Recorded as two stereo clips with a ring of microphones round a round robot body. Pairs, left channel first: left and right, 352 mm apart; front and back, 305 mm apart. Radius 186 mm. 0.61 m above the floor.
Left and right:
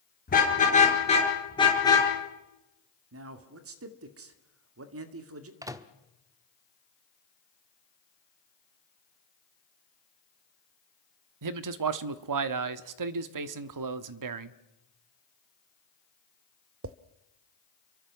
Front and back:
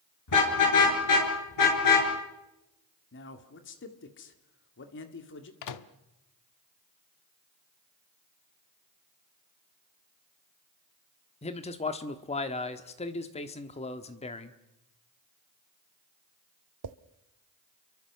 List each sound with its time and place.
0.3 s a car horn: 20° left, 6.5 m; by 2.1 s 10° left, 6 m
3.1 s a man speaking: 45° right, 2 m
5.6 s a microwave: 10° right, 1.1 m
11.4 s a man speaking: 70° right, 1.2 m
16.8 s a drawer: 145° right, 0.7 m